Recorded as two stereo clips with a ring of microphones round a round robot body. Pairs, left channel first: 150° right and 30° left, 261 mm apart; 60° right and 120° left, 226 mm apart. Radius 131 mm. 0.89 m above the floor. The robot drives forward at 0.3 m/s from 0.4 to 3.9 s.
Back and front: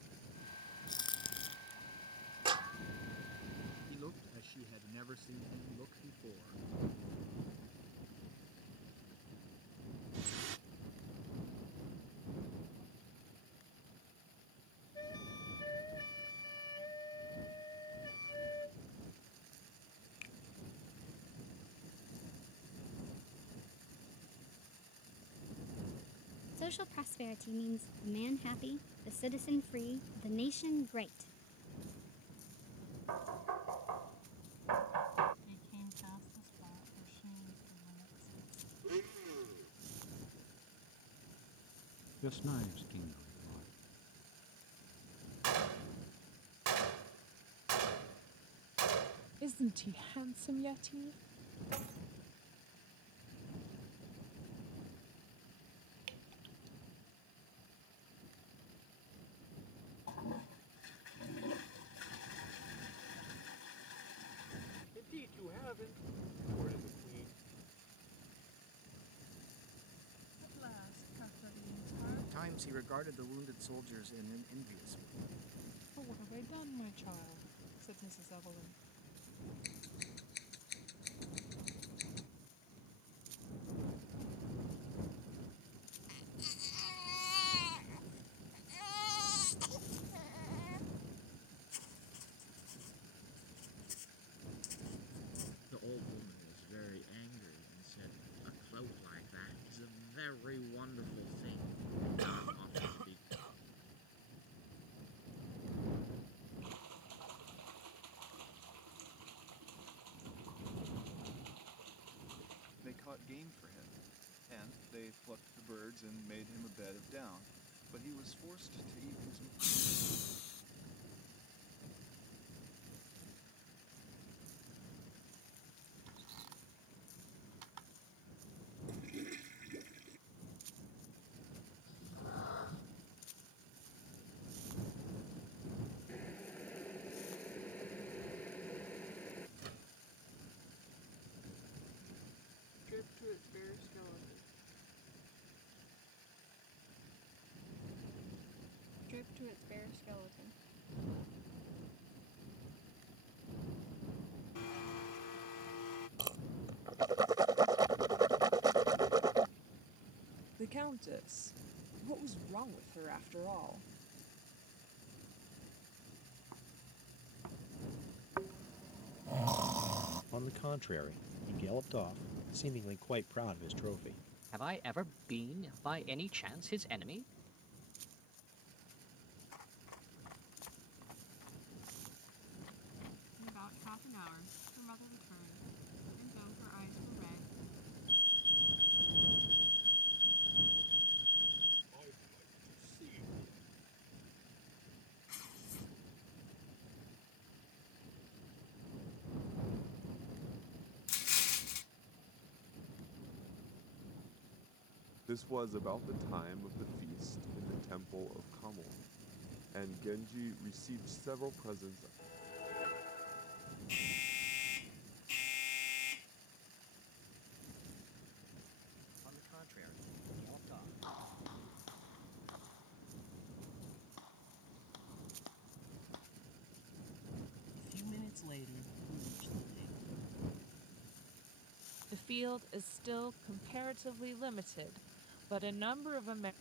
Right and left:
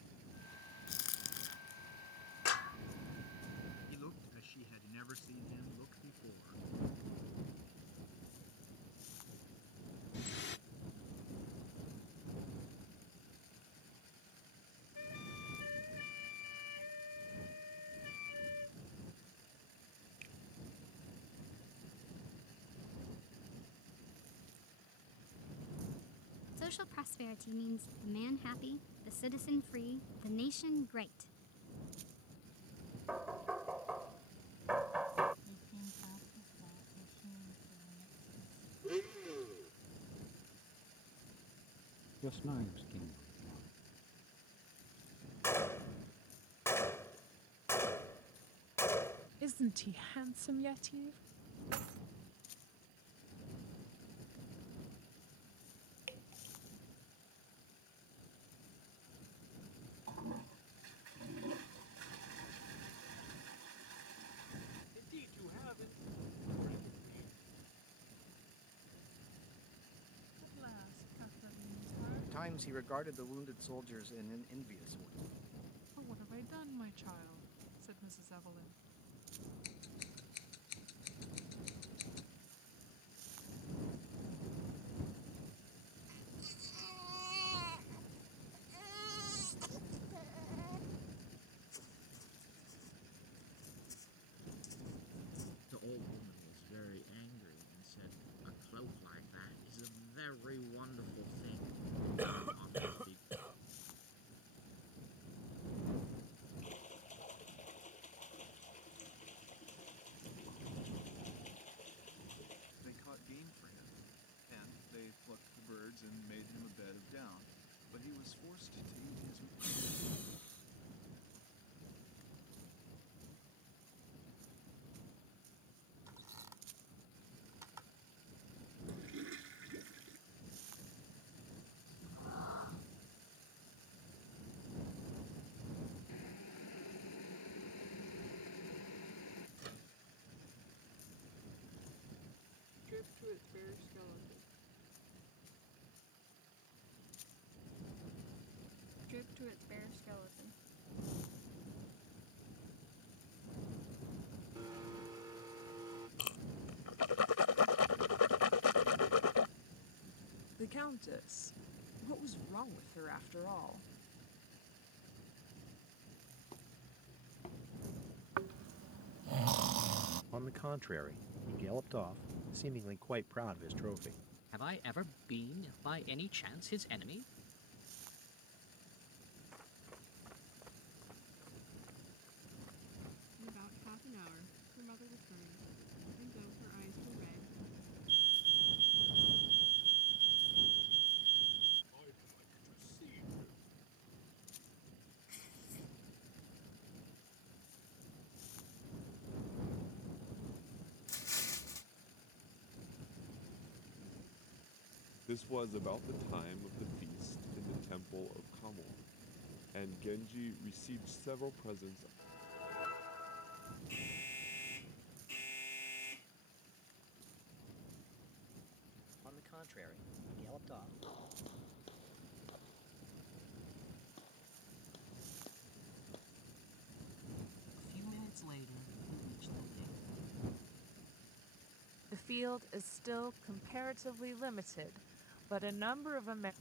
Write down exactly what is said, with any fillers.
He looked as she had never seen him look before. Social prosperity means the man happy, the citizen free, the nation great. They came past the spot where she was the Just name's King. Isn't he handsome, Yetive? Indeed you haven't, queried the Queen. At last, Catherine's heart. At times he regarded the wounded soldiers in an envious way. But what have I done, my child? Said Missus Evelyn. The old woman was very angry and said, "A cloak like that is a very wonderful thing." They caught game for him, and they plucked the birds and made him a bed of down, but he was forced to eat his meat. Dripped to its bare skeleton. Dripped to its bare skeleton. The Countess. What was wrong with her after all? On the contrary, he galloped off, seemingly quite proud of his trophy. Have I ever been, by any chance, his enemy? In about half an hour, her mother returned, and though her eyes were red, I'd like to see you. This was about the time of the feast in the temple of Kamo, and Genji received several presents. On the contrary, he galloped off. A few minutes later, he reached the lake. The field is still comparatively limited, but a number of Americans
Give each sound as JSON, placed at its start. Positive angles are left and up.
{"t": 0.9, "sound": "a crack", "azimuth_deg": -75}
{"t": 2.5, "sound": "a clap", "azimuth_deg": -40}
{"t": 3.9, "sound": "a man speaking", "azimuth_deg": -45}
{"t": 10.1, "sound": "dripping", "azimuth_deg": -15}
{"t": 14.9, "sound": "a flute", "azimuth_deg": -75}
{"t": 20.2, "sound": "a finger snap", "azimuth_deg": -175}
{"t": 26.6, "sound": "a woman speaking", "azimuth_deg": -85}
{"t": 33.1, "sound": "knocking", "azimuth_deg": 35}
{"t": 35.5, "sound": "a woman speaking", "azimuth_deg": -135}
{"t": 38.8, "sound": "a blender", "azimuth_deg": 35}
{"t": 42.2, "sound": "a man speaking", "azimuth_deg": -125}
{"t": 45.4, "sound": "a gunshot", "azimuth_deg": 20}
{"t": 49.4, "sound": "a woman speaking", "azimuth_deg": 100}
{"t": 51.7, "sound": "keys jangling", "azimuth_deg": 95}
{"t": 56.1, "sound": "dripping", "azimuth_deg": 40}
{"t": 60.1, "sound": "a toilet flushing", "azimuth_deg": 165}
{"t": 65.0, "sound": "a man speaking", "azimuth_deg": -65}
{"t": 70.4, "sound": "a woman speaking", "azimuth_deg": 165}
{"t": 72.3, "sound": "a man speaking", "azimuth_deg": 25}
{"t": 76.0, "sound": "a woman speaking", "azimuth_deg": 145}
{"t": 79.6, "sound": "scissors", "azimuth_deg": -95}
{"t": 86.1, "sound": "a baby crying", "azimuth_deg": -160}
{"t": 91.7, "sound": "writing", "azimuth_deg": -140}
{"t": 95.7, "sound": "a man speaking", "azimuth_deg": -105}
{"t": 102.2, "sound": "a cough", "azimuth_deg": 40}
{"t": 106.6, "sound": "a splash", "azimuth_deg": 0}
{"t": 112.8, "sound": "a man speaking", "azimuth_deg": -60}
{"t": 119.6, "sound": "laughter", "azimuth_deg": -140}
{"t": 126.1, "sound": "a squeak", "azimuth_deg": 45}
{"t": 128.9, "sound": "a toilet flushing", "azimuth_deg": 90}
{"t": 131.9, "sound": "a cat meowing", "azimuth_deg": -105}
{"t": 136.1, "sound": "boiling", "azimuth_deg": -65}
{"t": 139.6, "sound": "a microwave", "azimuth_deg": 80}
{"t": 142.9, "sound": "a woman speaking", "azimuth_deg": 165}
{"t": 149.1, "sound": "a woman speaking", "azimuth_deg": 90}
{"t": 154.6, "sound": "a blender", "azimuth_deg": -165}
{"t": 156.2, "sound": "a whoosh", "azimuth_deg": -45}
{"t": 160.6, "sound": "a woman speaking", "azimuth_deg": -30}
{"t": 166.2, "sound": "footsteps", "azimuth_deg": 5}
{"t": 168.4, "sound": "snoring", "azimuth_deg": 110}
{"t": 170.3, "sound": "a man speaking", "azimuth_deg": -170}
{"t": 174.5, "sound": "a man speaking", "azimuth_deg": -55}
{"t": 179.5, "sound": "running footsteps", "azimuth_deg": -150}
{"t": 183.4, "sound": "a woman speaking", "azimuth_deg": -175}
{"t": 188.1, "sound": "a fire alarm", "azimuth_deg": 130}
{"t": 191.9, "sound": "a man speaking", "azimuth_deg": -35}
{"t": 195.3, "sound": "tearing paper", "azimuth_deg": -120}
{"t": 201.1, "sound": "an explosion", "azimuth_deg": -135}
{"t": 205.3, "sound": "a man speaking", "azimuth_deg": -35}
{"t": 212.2, "sound": "a whoosh", "azimuth_deg": -90}
{"t": 213.9, "sound": "an alarm", "azimuth_deg": -140}
{"t": 219.2, "sound": "a man speaking", "azimuth_deg": 30}
{"t": 221.0, "sound": "a gunshot", "azimuth_deg": -130}
{"t": 227.8, "sound": "a woman speaking", "azimuth_deg": -90}
{"t": 232.1, "sound": "a woman speaking", "azimuth_deg": 60}